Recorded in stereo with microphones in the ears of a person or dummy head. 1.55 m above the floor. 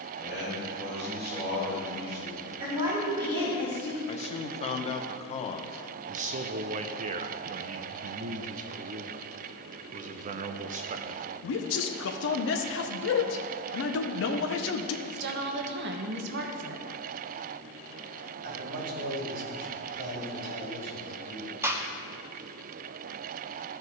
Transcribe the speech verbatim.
And once he saw that he was doomed, And why did he get S T? I soon found out the cause. His silver white hair had done removed his career. It was a venerable spectacle. We've just got our nest half built, and I don't know what I shall do. It's done all the time when Miss Hart said it. After much noise and discussion, plan of retaliation was agreed upon.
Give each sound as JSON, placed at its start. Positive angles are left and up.
{"t": 0.2, "sound": "a man speaking", "side_deg": -5, "distance_m": 3.5}
{"t": 2.6, "sound": "a woman speaking", "side_deg": -20, "distance_m": 2.0}
{"t": 4.1, "sound": "a man speaking", "side_deg": 45, "distance_m": 0.8}
{"t": 6.1, "sound": "a man speaking", "side_deg": -35, "distance_m": 0.6}
{"t": 11.4, "sound": "a man speaking", "side_deg": 80, "distance_m": 0.9}
{"t": 15.1, "sound": "a woman speaking", "side_deg": -70, "distance_m": 1.1}
{"t": 18.4, "sound": "a man speaking", "side_deg": -40, "distance_m": 2.5}
{"t": 21.6, "sound": "a gunshot", "side_deg": -20, "distance_m": 0.6}